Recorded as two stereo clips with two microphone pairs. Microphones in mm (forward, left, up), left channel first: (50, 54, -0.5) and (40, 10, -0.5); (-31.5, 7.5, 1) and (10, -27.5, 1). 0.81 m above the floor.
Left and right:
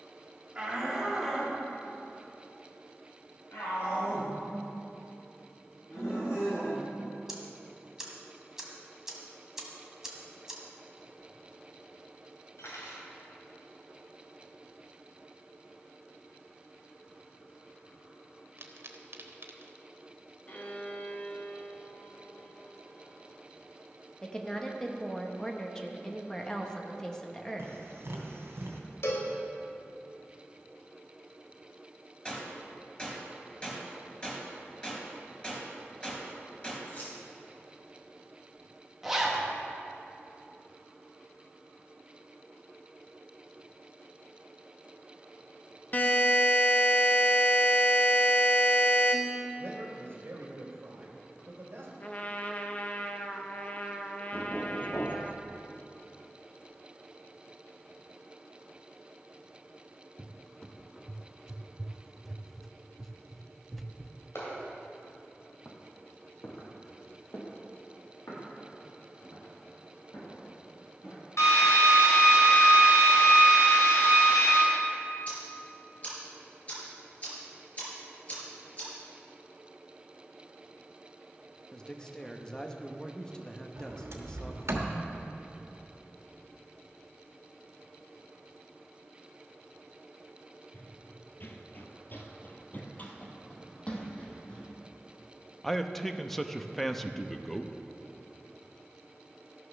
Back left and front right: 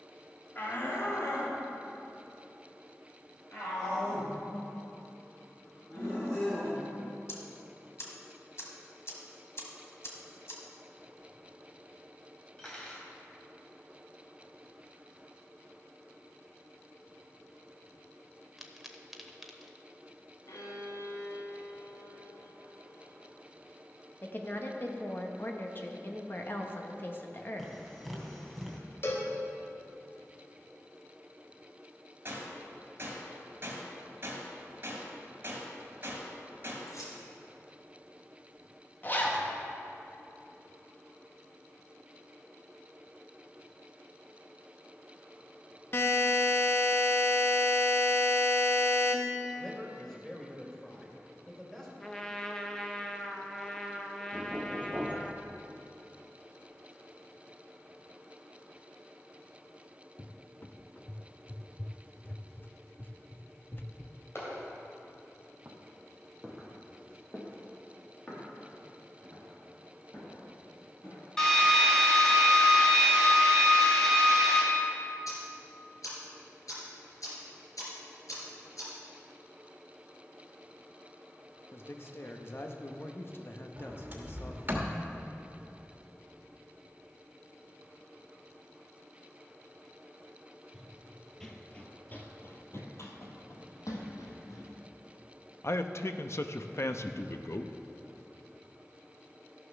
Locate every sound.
0.6 s a shout: 170° right, 2 m; by 6.8 s 85° left, 7 m
7.3 s ticking: 175° left, 1.7 m
12.6 s cutlery clinking: 65° left, 2.5 m
18.6 s a pop: 125° right, 0.9 m
20.5 s a violin: 125° left, 1.6 m
24.2 s a woman speaking: 140° left, 1.0 m
27.6 s tapping: 130° right, 3 m
29.0 s a cowbell: 100° left, 1.7 m
32.2 s a gunshot: 10° left, 3 m
36.9 s keys jangling: 125° left, 3.5 m
39.0 s a zipper: 175° left, 1.4 m
45.9 s a buzzer: 110° left, 1.1 m
49.6 s a man speaking: 140° right, 2.5 m
52.0 s a trumpet: 70° left, 0.7 m
54.3 s knocking: 25° left, 0.8 m
60.2 s a cupboard door: 155° left, 0.5 m
64.3 s a clap: 100° left, 2.5 m
65.7 s footsteps: 30° left, 1.8 m; by 71.2 s 85° left, 8.5 m
71.4 s a drill: 65° left, 3.5 m
75.3 s ticking: 135° left, 4.5 m
81.7 s a man speaking: 140° left, 0.9 m
83.8 s a sliding door: 95° right, 1.3 m
90.7 s running footsteps: 35° left, 1.2 m; by 94.7 s 145° left, 2.5 m
95.6 s a man speaking: 155° left, 0.5 m